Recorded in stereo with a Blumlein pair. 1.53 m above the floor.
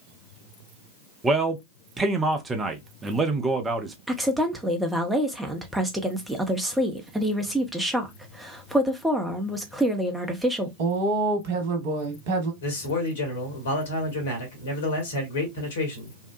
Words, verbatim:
Well, pay him off tonight, and let him go about his... Accidentally, the valet's hand pressed against the other's sleeve, and he received a shock, for the forearm was clearly an artificial... Oh, peddler boy, peddler... This swarthy general, volatile and dramatic, nevertheless had great penetration.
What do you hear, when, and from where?
1.2 s a man speaking: 15° right, 0.6 m
4.1 s a woman speaking: 5° right, 0.7 m
10.8 s a woman speaking: 50° right, 1.1 m
12.6 s a man speaking: 65° left, 1.5 m